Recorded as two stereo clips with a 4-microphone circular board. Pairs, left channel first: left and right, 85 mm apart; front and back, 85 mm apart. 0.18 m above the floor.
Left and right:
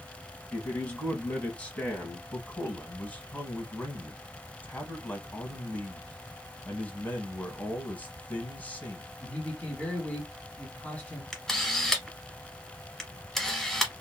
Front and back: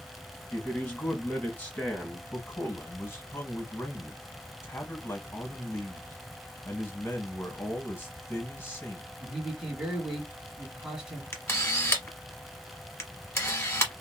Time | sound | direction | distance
0.5 | a man speaking | 40° left | 1.5 m
2.3 | a man speaking | 35° left | 1.2 m
9.2 | a man speaking | 115° left | 1.4 m
11.3 | a camera shutter | 10° left | 0.9 m